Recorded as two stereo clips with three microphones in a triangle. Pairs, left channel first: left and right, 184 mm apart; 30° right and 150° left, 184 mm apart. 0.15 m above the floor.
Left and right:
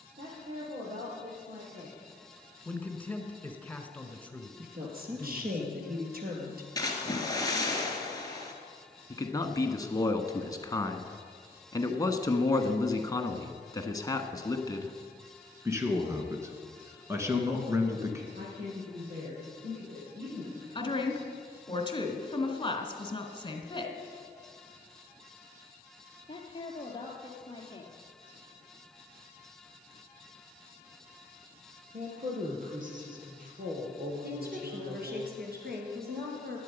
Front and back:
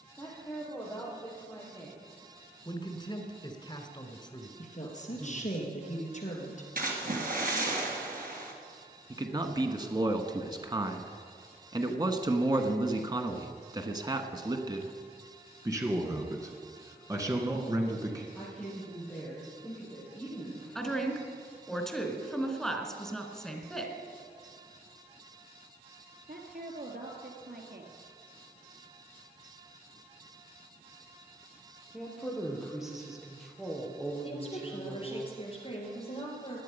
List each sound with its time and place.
0.2 s a woman speaking: 110° right, 4.5 m
2.6 s a man speaking: 15° left, 1.4 m
4.6 s a woman speaking: 70° right, 3 m
6.8 s a splash: 155° left, 2.5 m
9.1 s a man speaking: 125° left, 1.1 m
15.7 s a man speaking: 150° right, 2.0 m
18.4 s a woman speaking: 110° right, 5.5 m
20.8 s a woman speaking: 55° left, 1.4 m
26.3 s a woman speaking: 150° left, 3 m
31.9 s a woman speaking: 120° right, 3.5 m
34.2 s a woman speaking: 85° right, 3.5 m